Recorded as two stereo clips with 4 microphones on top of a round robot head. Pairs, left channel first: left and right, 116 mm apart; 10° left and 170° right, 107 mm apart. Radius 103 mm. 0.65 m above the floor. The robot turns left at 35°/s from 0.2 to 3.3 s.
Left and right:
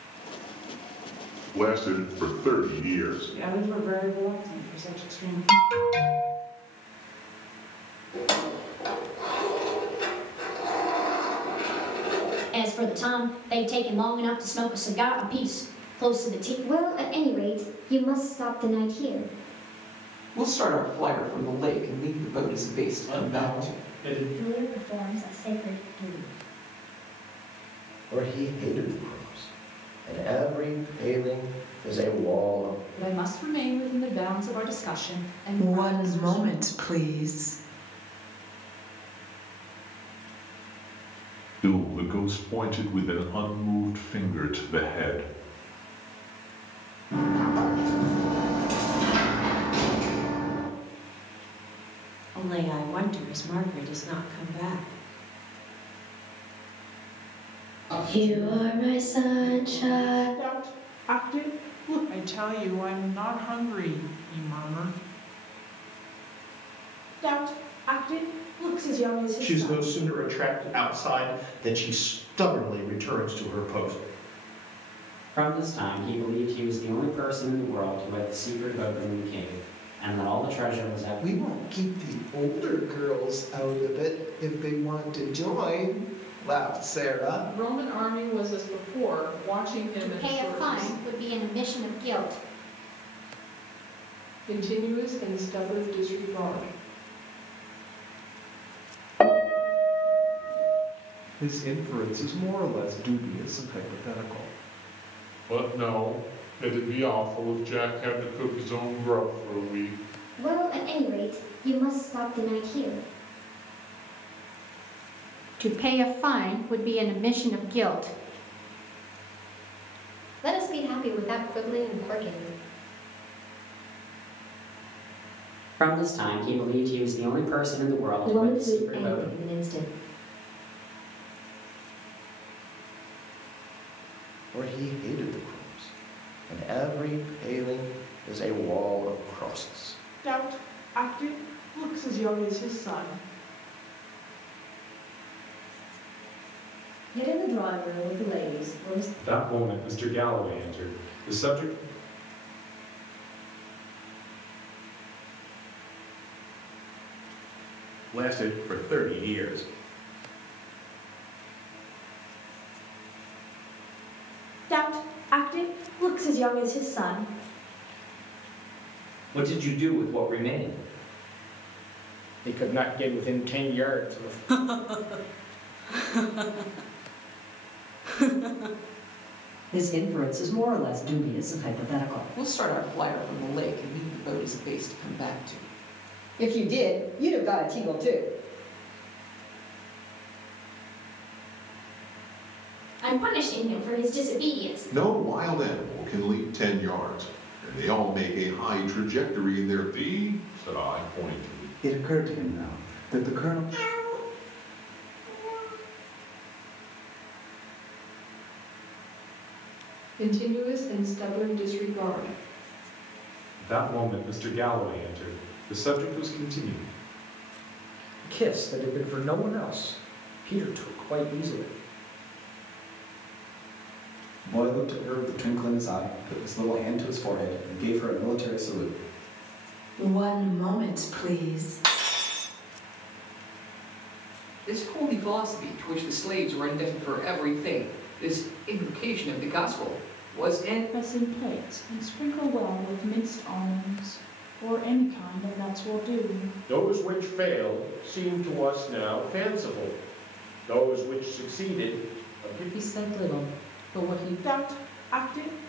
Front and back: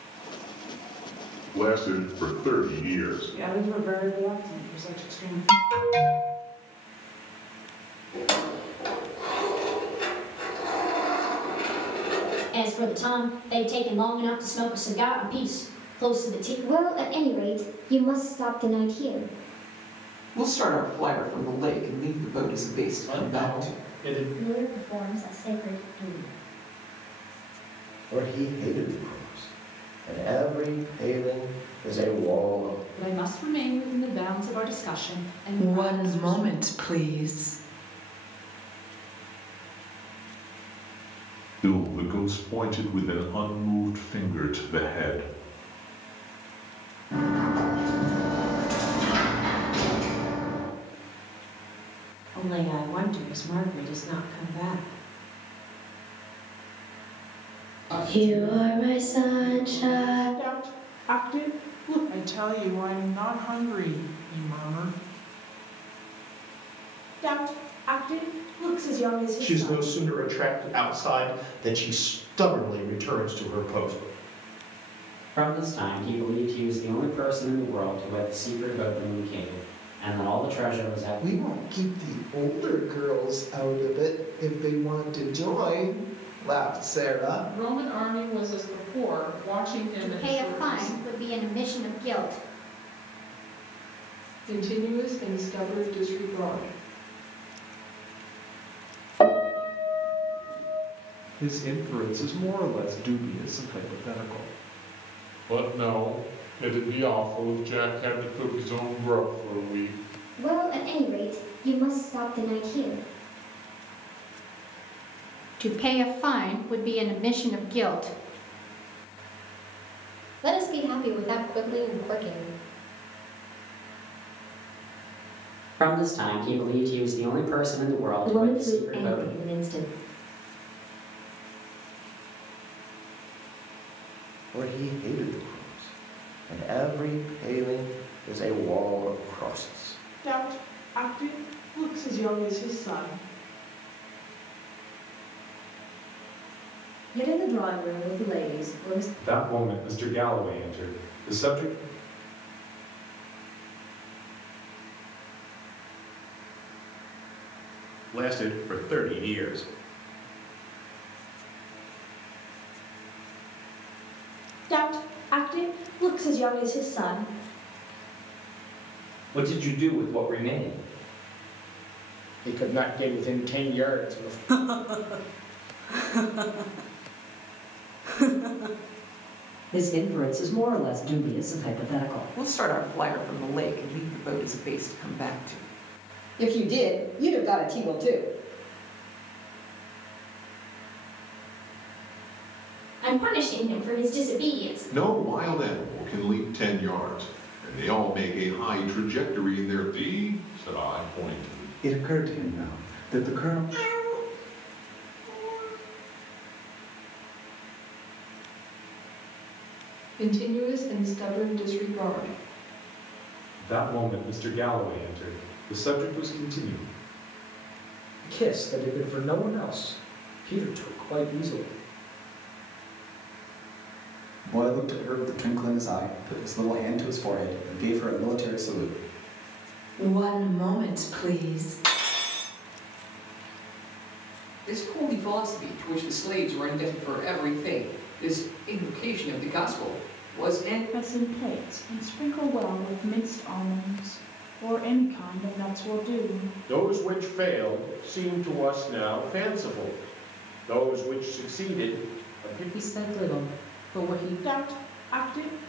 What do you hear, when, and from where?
1.5 s a man speaking: straight ahead, 1.4 m; by 3.3 s 60° right, 1.4 m
3.3 s a woman speaking: 100° right, 1.5 m
5.5 s an alarm: 15° left, 1.1 m
8.1 s keys jangling: 45° left, 1.0 m
12.5 s a woman speaking: 5° right, 1.6 m
16.6 s a woman speaking: 165° right, 1.6 m
20.4 s a woman speaking: 150° right, 1.9 m
23.1 s a man speaking: 115° right, 1.6 m
24.4 s a woman speaking: 15° right, 1.7 m
28.1 s a man speaking: 165° right, 1.2 m
33.0 s a woman speaking: 40° left, 0.9 m
35.6 s a woman speaking: 115° right, 0.6 m
41.6 s a man speaking: 35° left, 0.6 m
47.1 s a sliding door: 80° right, 1.1 m
52.4 s a woman speaking: straight ahead, 1.0 m
57.9 s singing: 140° right, 1.2 m
60.4 s a woman speaking: 30° left, 0.7 m
62.1 s a woman speaking: 170° right, 0.6 m
67.2 s a woman speaking: 120° right, 1.1 m
69.4 s a man speaking: 145° right, 1.0 m
75.4 s a man speaking: 150° right, 1.7 m
81.2 s a woman speaking: 175° left, 0.8 m
87.5 s a woman speaking: 155° right, 1.3 m
90.0 s a woman speaking: 60° right, 0.9 m
94.5 s a woman speaking: 70° right, 1.9 m
99.2 s a piano: 10° left, 1.0 m
101.4 s a man speaking: 130° right, 0.5 m
105.5 s a man speaking: 175° left, 0.8 m
110.4 s a woman speaking: 150° right, 1.4 m
115.6 s a woman speaking: 50° right, 0.6 m
120.4 s a woman speaking: 170° left, 0.8 m
125.8 s a man speaking: 135° right, 1.1 m
128.2 s a woman speaking: 75° left, 1.4 m
134.5 s a man speaking: 170° left, 0.6 m
140.2 s a woman speaking: 15° left, 1.1 m
147.1 s a woman speaking: 60° left, 1.3 m
149.2 s a man speaking: 110° right, 1.8 m
158.1 s a man speaking: 70° right, 0.6 m
164.7 s a woman speaking: 25° left, 0.9 m
169.3 s a man speaking: 105° right, 1.3 m
172.4 s a man speaking: 30° left, 0.7 m
174.5 s laughter: 170° right, 0.5 m
179.7 s a man speaking: 30° right, 1.5 m
182.4 s a woman speaking: 75° left, 0.6 m
186.4 s a woman speaking: 155° right, 1.9 m
193.0 s a woman speaking: 140° right, 1.2 m
194.9 s a man speaking: 55° right, 0.9 m
199.9 s a man speaking: 35° left, 1.0 m
201.8 s a man speaking: 60° right, 1.2 m
203.7 s a cat meowing: 125° right, 1.6 m
210.2 s a woman speaking: 75° right, 1.8 m
213.6 s a man speaking: 10° right, 1.6 m
218.2 s a man speaking: 20° right, 0.8 m
224.4 s a man speaking: 150° left, 0.9 m
230.0 s a woman speaking: 110° right, 1.8 m
231.8 s cutlery clinking: 35° right, 1.3 m
234.7 s a man speaking: 15° right, 1.6 m
240.9 s a woman speaking: 60° left, 0.6 m
246.7 s a man speaking: 140° right, 0.8 m
252.7 s a woman speaking: 55° left, 0.6 m
254.4 s a woman speaking: 35° left, 0.9 m